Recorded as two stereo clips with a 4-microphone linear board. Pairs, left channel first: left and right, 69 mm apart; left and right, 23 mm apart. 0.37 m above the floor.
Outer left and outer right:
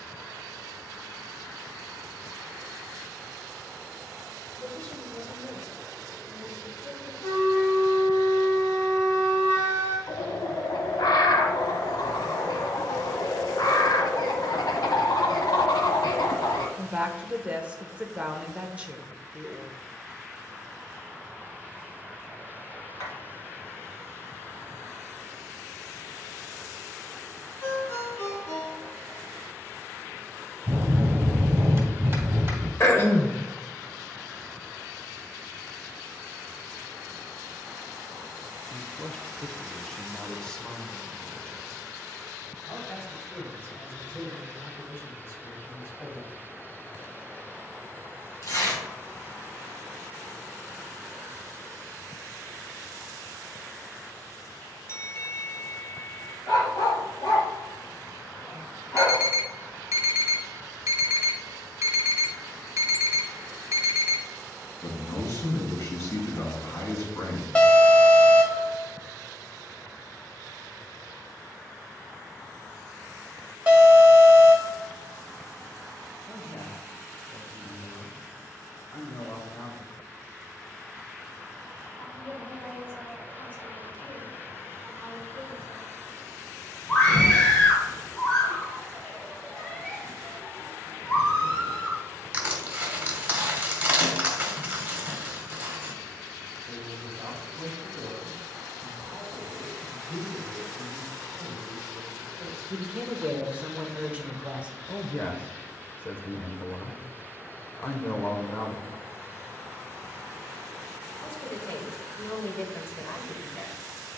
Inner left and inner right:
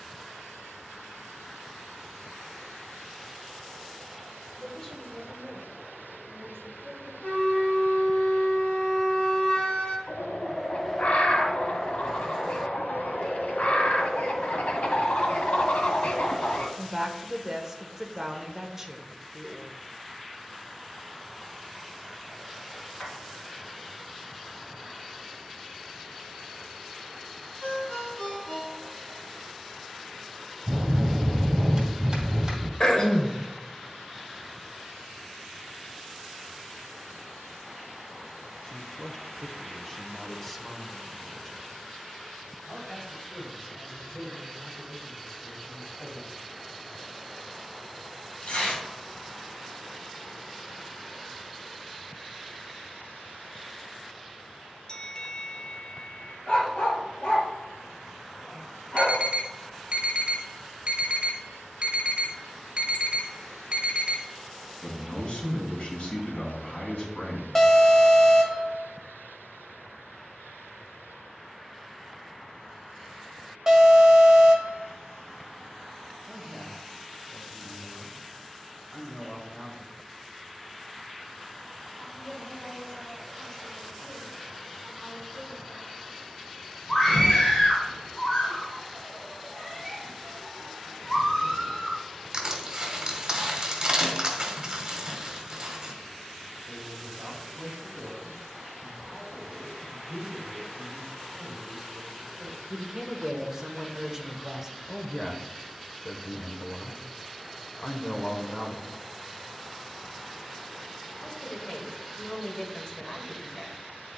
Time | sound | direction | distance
4.6 | a woman speaking | 15° left (ahead or behind) | 1.2 m
7.2 | a flute | 45° left (ahead or behind) | 2 m
10.1 | a bird | 80° left | 0.8 m
16.8 | a woman speaking | 15° right (ahead or behind) | 0.8 m
23.0 | a clap | 55° left (ahead or behind) | 2.5 m
27.6 | a ringtone | 35° left (ahead or behind) | 1.9 m
30.7 | a bell | 35° right (ahead or behind) | 2 m
32.8 | throat clearing | 40° left (ahead or behind) | 1.0 m
38.6 | a man speaking | 10° left (ahead or behind) | 0.8 m
42.7 | a man speaking | 35° left (ahead or behind) | 2.5 m
48.4 | tearing paper | 50° left (ahead or behind) | 2 m
54.9 | a bell | 40° left (ahead or behind) | 0.5 m
56.5 | a dog barking | 65° left (ahead or behind) | 2 m
59.0 | an alarm | 45° right (ahead or behind) | 1.4 m
64.8 | a man speaking | 50° left (ahead or behind) | 2.5 m
67.5 | an alarm | 20° left (ahead or behind) | 1.3 m
73.7 | an alarm | 20° right (ahead or behind) | 1.4 m
76.3 | a man speaking | 45° left (ahead or behind) | 1.3 m
82.0 | a woman speaking | 25° left (ahead or behind) | 1.5 m
86.9 | a scream | 20° left (ahead or behind) | 1.1 m
92.3 | crushing | 25° right (ahead or behind) | 1.3 m
96.7 | a man speaking | 25° right (ahead or behind) | 2 m
102.7 | a man speaking | 20° right (ahead or behind) | 0.8 m
104.9 | a man speaking | 30° left (ahead or behind) | 0.9 m
111.2 | a woman speaking | 35° left (ahead or behind) | 1.4 m